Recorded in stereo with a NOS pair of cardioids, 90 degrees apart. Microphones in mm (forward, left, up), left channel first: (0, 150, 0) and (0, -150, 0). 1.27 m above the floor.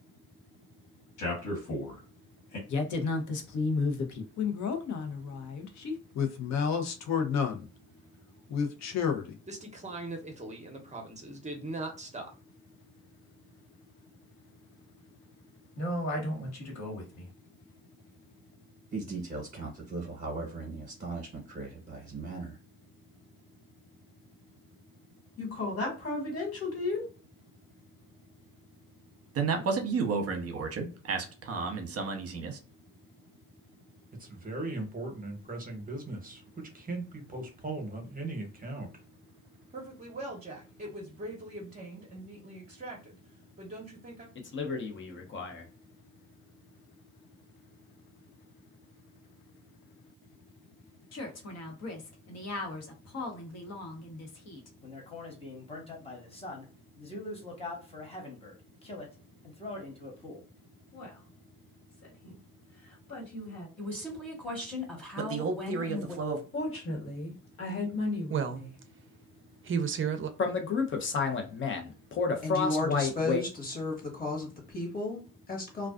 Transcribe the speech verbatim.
Chapter four. Yet did not this plea move the people. When Grognon arrived, she... With malice toward none, with charity. This decline of Italy and the provinces did not stop. No, I don't want you to go with me. These details counted little, however, in the astonishment created by his manner. You call that providential, do you? Then that wasn't you over in the orchard? Asked Tom in some uneasiness. It's a very important and pressing business, which can't be postponed on any account. Perfectly well, Jack. It was bravely obtained and neatly extracted. But don't you think I... It's liberty we require. Shirts were now brisk, and the hours appallingly long in this heat. When their corn is being burnt up by the sun, the Zulus look out for a heaven bird, kill it, and throw it into a pool. Well, said he, but you had... It was simply a question of how... But the old theory of the flow of... Fortunately, I had money with well, me. He was here at... From the group of silent men poured a frost-white... And you are disposed to serve the cause of the people? Asked Gaunt.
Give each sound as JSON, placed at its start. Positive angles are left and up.
{"t": 1.2, "sound": "a man speaking", "azimuth_deg": 70, "distance_m": 1.4}
{"t": 2.7, "sound": "a man speaking", "azimuth_deg": 65, "distance_m": 0.9}
{"t": 4.4, "sound": "a woman speaking", "azimuth_deg": 60, "distance_m": 0.8}
{"t": 6.2, "sound": "a man speaking", "azimuth_deg": 60, "distance_m": 0.7}
{"t": 9.5, "sound": "a man speaking", "azimuth_deg": -20, "distance_m": 0.8}
{"t": 15.8, "sound": "a man speaking", "azimuth_deg": 55, "distance_m": 1.4}
{"t": 18.9, "sound": "a man speaking", "azimuth_deg": -30, "distance_m": 1.0}
{"t": 25.4, "sound": "a woman speaking", "azimuth_deg": 45, "distance_m": 1.6}
{"t": 29.4, "sound": "a man speaking", "azimuth_deg": -50, "distance_m": 0.8}
{"t": 34.1, "sound": "a man speaking", "azimuth_deg": -25, "distance_m": 1.0}
{"t": 39.7, "sound": "a woman speaking", "azimuth_deg": -25, "distance_m": 0.8}
{"t": 44.4, "sound": "a man speaking", "azimuth_deg": 40, "distance_m": 0.9}
{"t": 51.1, "sound": "a woman speaking", "azimuth_deg": 55, "distance_m": 1.1}
{"t": 54.8, "sound": "a man speaking", "azimuth_deg": 20, "distance_m": 1.2}
{"t": 60.9, "sound": "a woman speaking", "azimuth_deg": 50, "distance_m": 1.4}
{"t": 63.8, "sound": "a woman speaking", "azimuth_deg": 5, "distance_m": 1.1}
{"t": 65.2, "sound": "a man speaking", "azimuth_deg": -45, "distance_m": 0.7}
{"t": 66.5, "sound": "a woman speaking", "azimuth_deg": 40, "distance_m": 1.4}
{"t": 68.3, "sound": "a woman speaking", "azimuth_deg": -40, "distance_m": 0.5}
{"t": 70.4, "sound": "a man speaking", "azimuth_deg": 40, "distance_m": 0.8}
{"t": 72.4, "sound": "a woman speaking", "azimuth_deg": 30, "distance_m": 1.3}